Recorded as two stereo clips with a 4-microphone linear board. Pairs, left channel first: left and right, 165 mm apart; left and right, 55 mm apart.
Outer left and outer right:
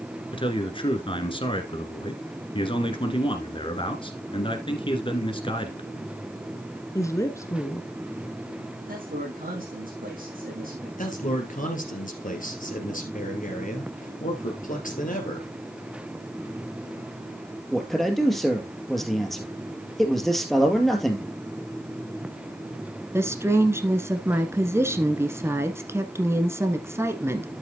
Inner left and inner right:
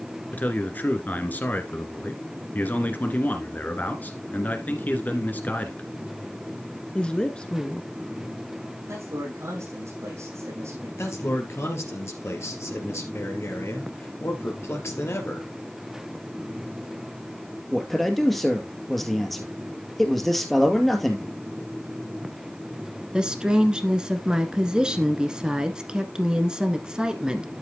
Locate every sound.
0.3 s a man speaking: 30° left (ahead or behind), 1.5 m
7.0 s a woman speaking: 20° left (ahead or behind), 1.3 m
8.9 s a man speaking: 55° right (ahead or behind), 5.5 m
11.0 s a man speaking: 55° left (ahead or behind), 3 m
17.7 s a man speaking: centre (ahead or behind), 2 m
23.1 s a woman speaking: 15° right (ahead or behind), 1.3 m